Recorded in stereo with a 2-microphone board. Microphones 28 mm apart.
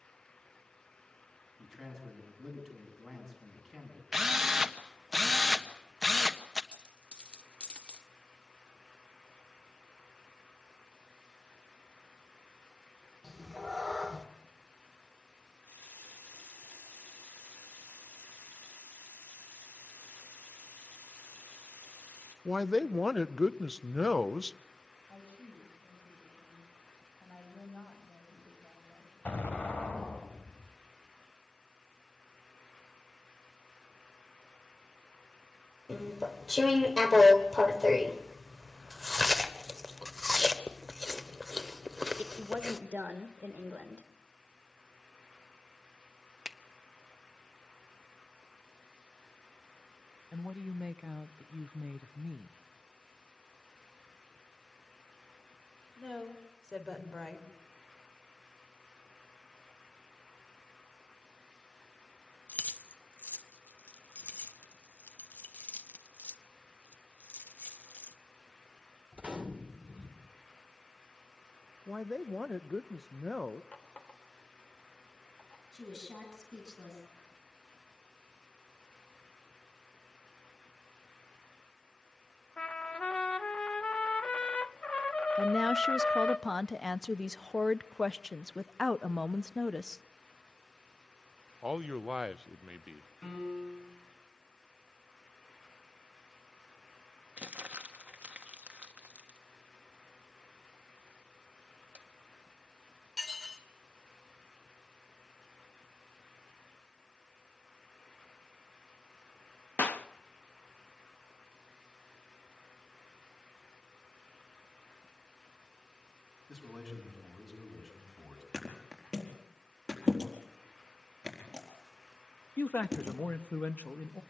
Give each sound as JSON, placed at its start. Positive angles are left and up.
{"t": 1.6, "sound": "a man speaking", "side_deg": 10, "distance_m": 8.0}
{"t": 4.1, "sound": "a drill", "side_deg": -10, "distance_m": 1.4}
{"t": 6.7, "sound": "a dropped coin", "side_deg": 40, "distance_m": 1.3}
{"t": 13.2, "sound": "a cat meowing", "side_deg": -25, "distance_m": 1.6}
{"t": 15.6, "sound": "a running tap", "side_deg": 75, "distance_m": 2.0}
{"t": 22.4, "sound": "a man speaking", "side_deg": -10, "distance_m": 0.6}
{"t": 25.1, "sound": "a woman speaking", "side_deg": 55, "distance_m": 7.0}
{"t": 29.2, "sound": "an explosion", "side_deg": 70, "distance_m": 4.0}
{"t": 35.9, "sound": "chewing", "side_deg": 0, "distance_m": 1.3}
{"t": 42.2, "sound": "a woman speaking", "side_deg": -70, "distance_m": 1.5}
{"t": 46.5, "sound": "a finger snap", "side_deg": -15, "distance_m": 1.0}
{"t": 50.3, "sound": "a woman speaking", "side_deg": -40, "distance_m": 0.7}
{"t": 56.0, "sound": "a woman speaking", "side_deg": 25, "distance_m": 4.0}
{"t": 62.5, "sound": "keys jangling", "side_deg": 70, "distance_m": 0.8}
{"t": 69.1, "sound": "a gunshot", "side_deg": -35, "distance_m": 1.2}
{"t": 71.9, "sound": "a man speaking", "side_deg": -5, "distance_m": 0.6}
{"t": 73.7, "sound": "a running tap", "side_deg": 55, "distance_m": 3.0}
{"t": 75.7, "sound": "a woman speaking", "side_deg": 20, "distance_m": 9.5}
{"t": 82.6, "sound": "a trumpet", "side_deg": 45, "distance_m": 0.6}
{"t": 85.4, "sound": "a woman speaking", "side_deg": 15, "distance_m": 0.5}
{"t": 91.6, "sound": "a man speaking", "side_deg": -30, "distance_m": 0.5}
{"t": 93.2, "sound": "a piano", "side_deg": 35, "distance_m": 9.5}
{"t": 97.4, "sound": "crumpling", "side_deg": -60, "distance_m": 1.3}
{"t": 103.2, "sound": "dishes clattering", "side_deg": 10, "distance_m": 2.5}
{"t": 109.8, "sound": "a clap", "side_deg": 75, "distance_m": 1.0}
{"t": 116.5, "sound": "a man speaking", "side_deg": 15, "distance_m": 8.0}
{"t": 118.5, "sound": "a thud", "side_deg": -5, "distance_m": 4.0}
{"t": 122.6, "sound": "a man speaking", "side_deg": 80, "distance_m": 1.1}